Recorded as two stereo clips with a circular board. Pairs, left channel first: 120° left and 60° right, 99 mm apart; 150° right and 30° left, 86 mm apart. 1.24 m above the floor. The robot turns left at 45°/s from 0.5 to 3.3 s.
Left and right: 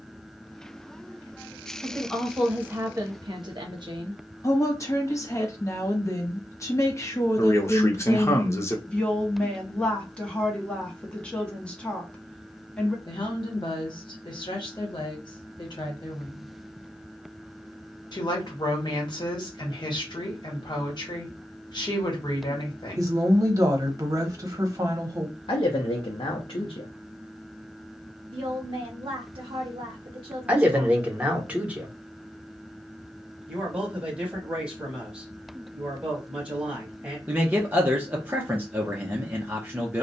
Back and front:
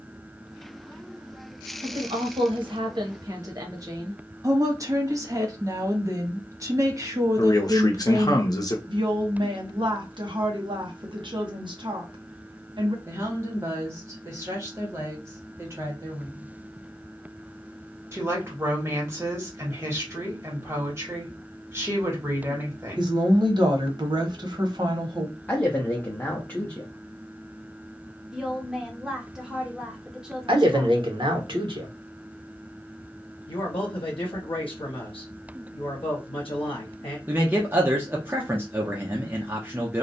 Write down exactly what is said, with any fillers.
Something awful has happened, panted Emma Jane. Homo turned his head now and then to make sure that Ariel shrieks and hums as if the old man laughed a hearty laugh at the children's talk. And they hummed and buzzed, they stretched their legs, they tried their wings. If you liked romances and history and poetry, she would read anything. His lonely daughter, bereft of her final hope. I live in Lincoln now, too, Jim. The old man laughed a hearty laugh at the children. I live in Lincoln now, too, Jim. You are both of a different race from us. You are both much alike. And we may give others a preference over him in optional good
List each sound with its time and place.
1.8 s a woman speaking: 50° left, 0.8 m; by 4.2 s 20° right, 0.8 m
4.4 s a woman speaking: 70° left, 0.7 m
7.4 s a man speaking: straight behind, 0.7 m
8.9 s a woman speaking: 40° left, 0.8 m
13.1 s a woman speaking: 80° left, 1.3 m
18.1 s a woman speaking: 85° left, 1.2 m
23.0 s a woman speaking: 5° right, 0.9 m
25.5 s a man speaking: 140° left, 0.6 m
28.3 s a woman speaking: 50° right, 0.6 m
30.5 s a man speaking: 15° left, 0.9 m
33.5 s a man speaking: 140° right, 0.8 m
37.3 s a man speaking: 10° right, 0.5 m